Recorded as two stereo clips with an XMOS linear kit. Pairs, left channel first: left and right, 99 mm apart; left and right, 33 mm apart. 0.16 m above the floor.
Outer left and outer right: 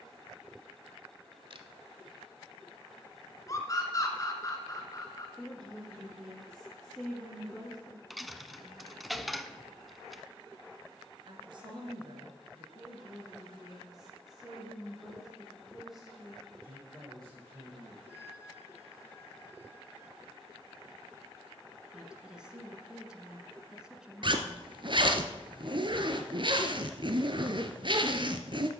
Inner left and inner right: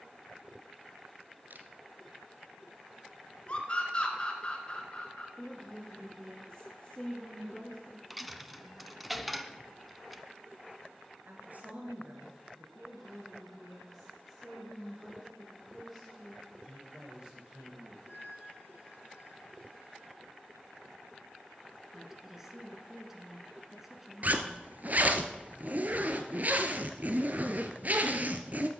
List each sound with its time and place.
1.5 s a camera shutter: 55° right (ahead or behind), 0.9 m
3.5 s a scream: 30° left (ahead or behind), 2.5 m
5.4 s a woman speaking: 5° left (ahead or behind), 5.5 m
8.1 s a dropped coin: centre (ahead or behind), 0.7 m
11.2 s a woman speaking: 50° right (ahead or behind), 2.5 m
12.8 s a woman speaking: 5° right (ahead or behind), 6 m
16.6 s a man speaking: 35° right (ahead or behind), 6.5 m
18.1 s a flute: 75° right (ahead or behind), 4.5 m
21.9 s a woman speaking: 10° right (ahead or behind), 1.6 m
24.2 s a zipper: 50° right (ahead or behind), 1.0 m